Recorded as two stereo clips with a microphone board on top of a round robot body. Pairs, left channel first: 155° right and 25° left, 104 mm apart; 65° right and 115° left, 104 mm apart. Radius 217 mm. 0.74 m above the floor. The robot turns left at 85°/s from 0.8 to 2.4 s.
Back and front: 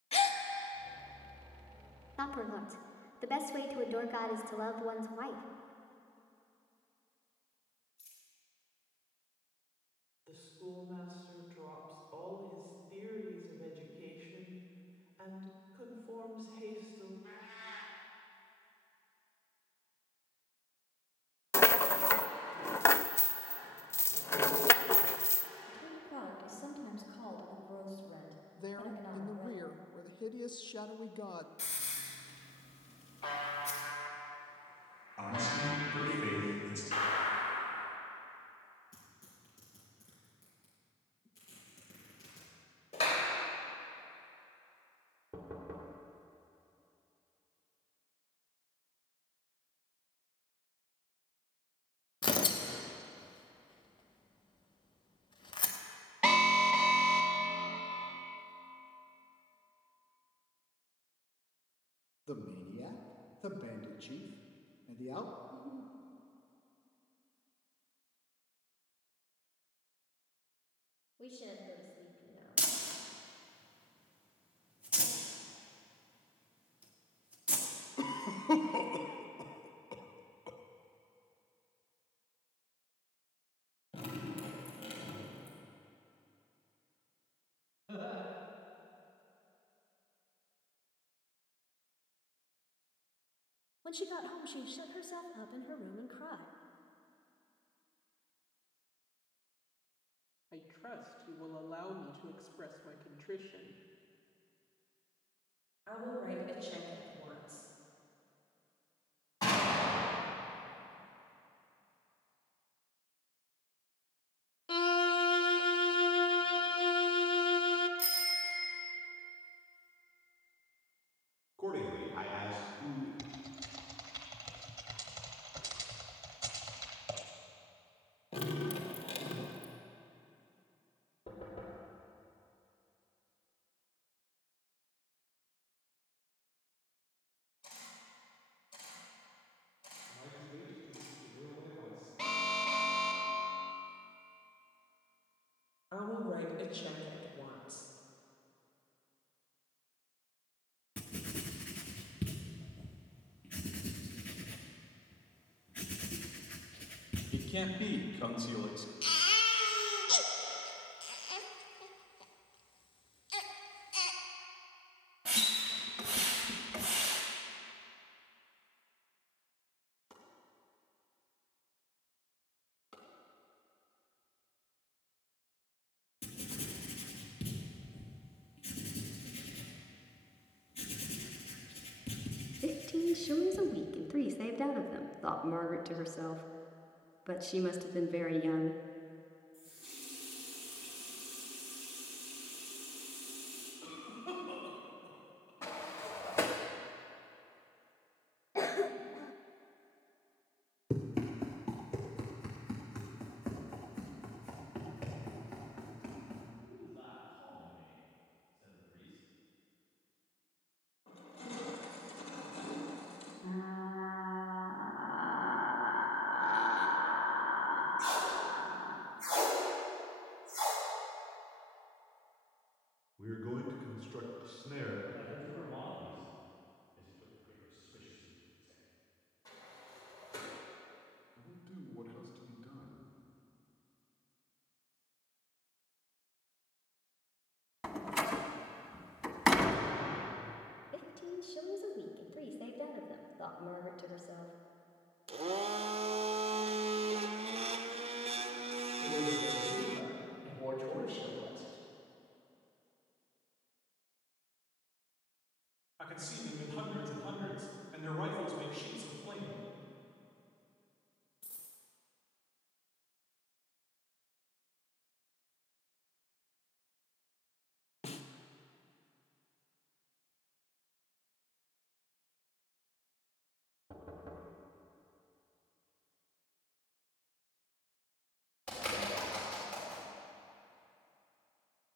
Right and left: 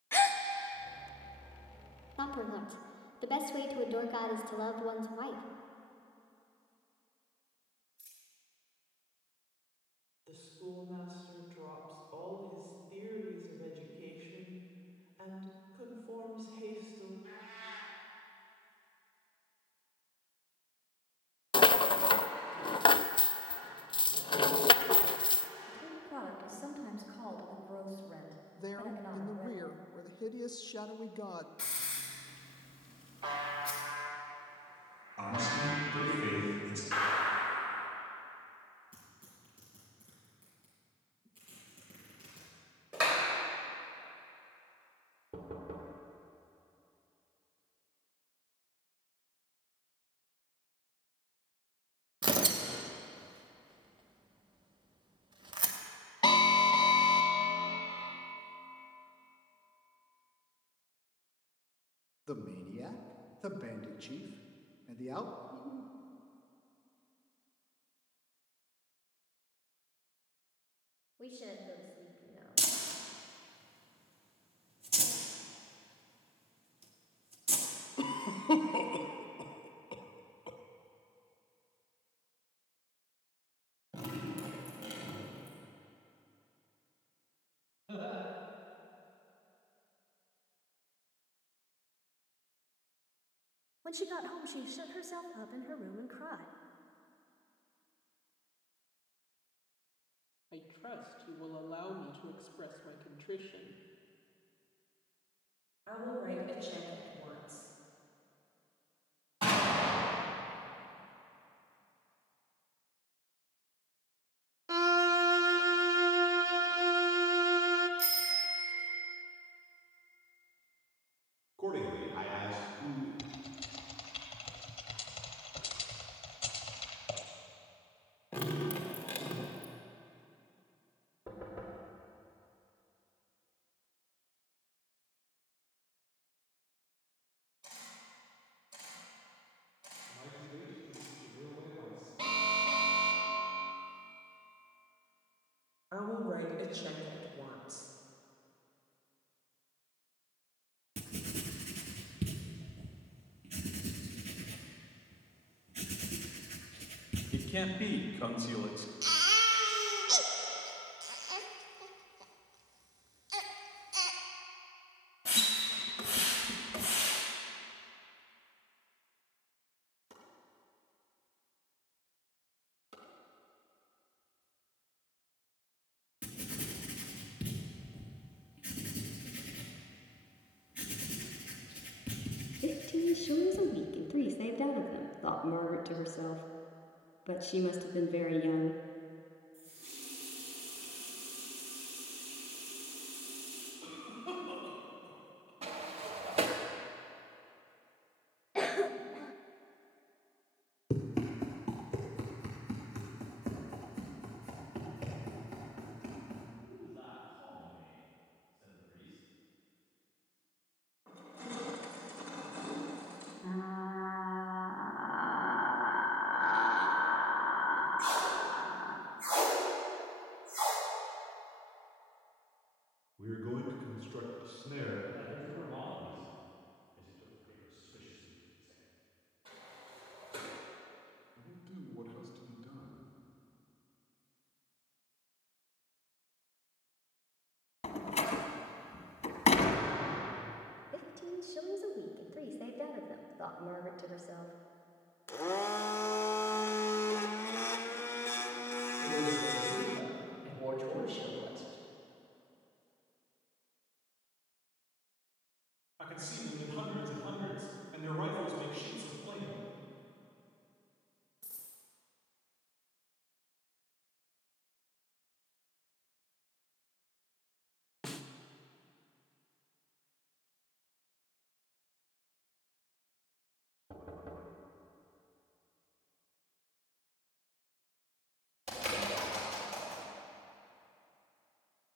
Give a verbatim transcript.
Sapperlot. The best way to adore God is to love one's wife. The schoolmaster drops all his theories of education and conforms hastily. Is sometimes called a gross rent. There, in the rear, where the hideous, shadowy god. Honesty, good faith, it's the maniac, the bandit chief, and the outlaw. We should go to sleep now. When she got home, she shut herself up in her room and cried. I trust you will allow me to express my contrition. I will write a check at once. Accordingly, I ask who... I will write a check at once. It can't be, conceal it. Fifteen shillings a week and three saved out of them, thought Margaret to herself. But she must have been very young. We are going to construct a snare. I heard your mom as it looked pretty suspicious, you could say. I will do what has to be done. Fifteen shillings a week and three saved out of them, thought Margaret to herself. Or George shillings. I can see them in hundreds and hundreds, and their rifles make sheets of flame.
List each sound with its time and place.
0.1 s a gasp: 135° right, 0.9 m
2.2 s a woman speaking: 75° right, 1.5 m; by 5.4 s 95° right, 1.5 m
8.0 s a dropped coin: 175° right, 4 m
10.3 s a woman speaking: 95° left, 4 m
17.2 s a cat meowing: 135° left, 5 m
21.5 s a rattle: 95° right, 0.6 m
25.7 s a woman speaking: 175° right, 2.5 m
28.6 s a woman speaking: 115° right, 0.8 m
31.6 s a hiss: 150° right, 1.6 m
33.2 s a buzzer: 155° left, 1.3 m
35.2 s a man speaking: 135° left, 6 m
36.9 s a gunshot: 155° right, 2.0 m
38.9 s tearing paper: 150° left, 5.5 m
42.9 s a clap: 170° right, 3.5 m
45.3 s knocking: 85° left, 2 m
52.2 s tearing paper: 155° left, 0.8 m
56.2 s an alarm: 55° right, 1.4 m
62.3 s a man speaking: 160° right, 1.7 m
65.4 s a giggle: 65° left, 0.9 m
71.2 s a woman speaking: 175° right, 3 m
72.6 s crumpling: 100° left, 1.9 m
78.0 s a cough: 105° right, 1.2 m
83.9 s dripping: 165° left, 2.5 m
87.9 s laughter: 80° left, 4 m
93.8 s a woman speaking: 170° left, 1.1 m
100.5 s a woman speaking: 105° right, 1.4 m
105.9 s a woman speaking: 110° left, 4 m
109.4 s an explosion: 145° left, 4 m
114.7 s a violin: 170° left, 0.7 m
118.0 s a bicycle bell: 95° left, 3 m
121.6 s a man speaking: 95° left, 3 m
123.2 s typing on a keyboard: 35° right, 0.7 m
128.3 s dripping: 140° right, 1.7 m
131.3 s knocking: straight behind, 3 m
137.6 s a camera shutter: 160° left, 3.5 m
140.1 s a man speaking: 155° left, 3.5 m
142.2 s an alarm: 120° left, 1.9 m
145.9 s a woman speaking: 160° left, 3 m
151.0 s writing: 125° left, 0.6 m
157.3 s a man speaking: 135° right, 2.0 m
159.0 s a baby crying: 165° left, 0.9 m
165.2 s a splash: 105° left, 0.6 m
170.1 s chopping: 120° left, 3 m
176.2 s writing: 170° right, 2 m
182.6 s a woman speaking: 70° right, 1.3 m
189.5 s a running tap: 110° left, 4.5 m
193.8 s a cough: 135° left, 5.5 m
195.6 s a sliding door: 135° left, 0.5 m
198.6 s a cough: 145° right, 0.7 m
200.9 s running footsteps: 60° right, 0.7 m; by 206.4 s 120° left, 5 m
206.6 s a man speaking: 165° left, 5 m
211.1 s crushing: 175° right, 2 m
213.4 s frying: 150° right, 1.5 m
218.0 s tape being pulled: 150° left, 4 m
223.2 s a man speaking: 105° left, 3.5 m
225.1 s a man speaking: 130° left, 3.5 m
229.4 s a sliding door: 145° left, 3 m
231.4 s a man speaking: 125° left, 3 m
237.8 s a door slam: 65° right, 1.2 m
240.9 s a woman speaking: 175° left, 1.9 m
245.3 s a blender: straight ahead, 0.5 m
249.0 s a man speaking: 130° left, 5.5 m
256.0 s a man speaking: 110° left, 5 m
261.4 s a dropped coin: 170° left, 1.1 m
268.0 s a snare drum: 155° right, 1.0 m
273.9 s knocking: 75° left, 2.5 m
278.7 s a bird: 125° left, 6 m